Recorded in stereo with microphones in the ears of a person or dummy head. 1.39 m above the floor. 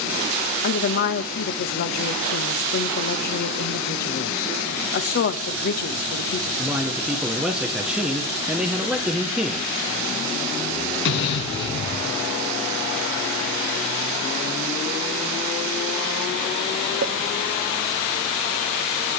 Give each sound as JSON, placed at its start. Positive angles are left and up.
{"t": 0.6, "sound": "a woman speaking", "side_deg": 50, "distance_m": 1.4}
{"t": 6.6, "sound": "a man speaking", "side_deg": -5, "distance_m": 1.2}
{"t": 11.1, "sound": "an explosion", "side_deg": 65, "distance_m": 4.5}
{"t": 17.0, "sound": "a clink", "side_deg": -40, "distance_m": 0.9}